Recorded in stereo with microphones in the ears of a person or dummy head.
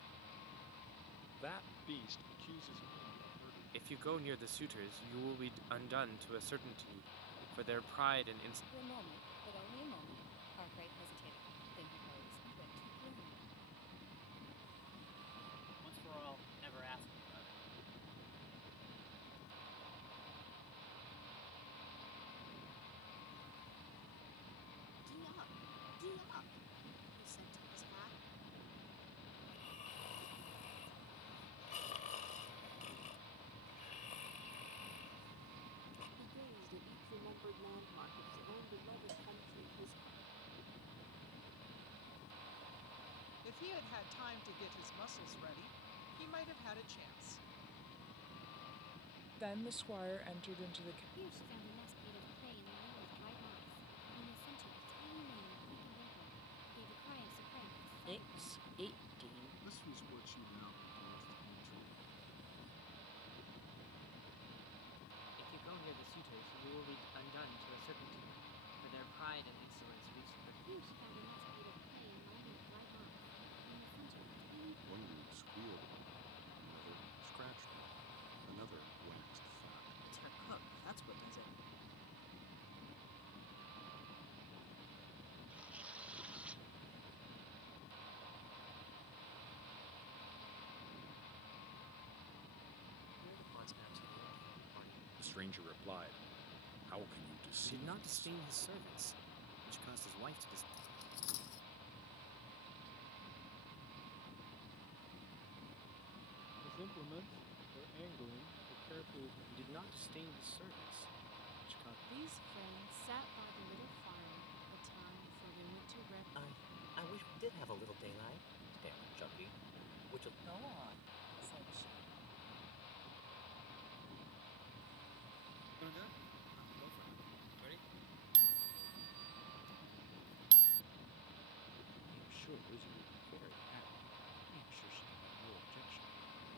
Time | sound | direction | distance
1.4 | a man speaking | centre (ahead or behind) | ?
3.7 | a man speaking | 55° right (ahead or behind) | ?
8.7 | a woman speaking | 35° left (ahead or behind) | ?
15.8 | a man speaking | 10° left (ahead or behind) | ?
25.1 | a woman speaking | 70° left (ahead or behind) | ?
29.4 | snoring | 40° left (ahead or behind) | ?
36.2 | a woman speaking | 70° right (ahead or behind) | ?
39.1 | a cowbell | 50° right (ahead or behind) | ?
43.4 | a woman speaking | 70° left (ahead or behind) | ?
49.4 | a woman speaking | 5° right (ahead or behind) | ?
51.2 | a woman speaking | 45° left (ahead or behind) | ?
58.1 | a woman speaking | 5° right (ahead or behind) | ?
59.6 | a man speaking | 80° left | ?
65.4 | a man speaking | 75° left (ahead or behind) | ?
70.7 | a woman speaking | 70° right (ahead or behind) | ?
74.8 | a man speaking | 60° right (ahead or behind) | ?
80.0 | a woman speaking | 80° left | ?
85.5 | tearing paper | 5° right (ahead or behind) | ?
93.2 | a man speaking | 80° left | ?
95.2 | a man speaking | 15° right (ahead or behind) | ?
97.6 | a man speaking | 55° right (ahead or behind) | ?
100.7 | cutlery clinking | 75° left (ahead or behind) | ?
106.6 | a man speaking | 5° left (ahead or behind) | ?
109.5 | a man speaking | 10° right (ahead or behind) | ?
112.1 | a woman speaking | 50° right (ahead or behind) | ?
116.3 | a man speaking | 40° left (ahead or behind) | ?
120.4 | a woman speaking | 20° right (ahead or behind) | ?
125.8 | a bicycle bell | 65° right (ahead or behind) | ?
132.1 | a man speaking | 45° left (ahead or behind) | ?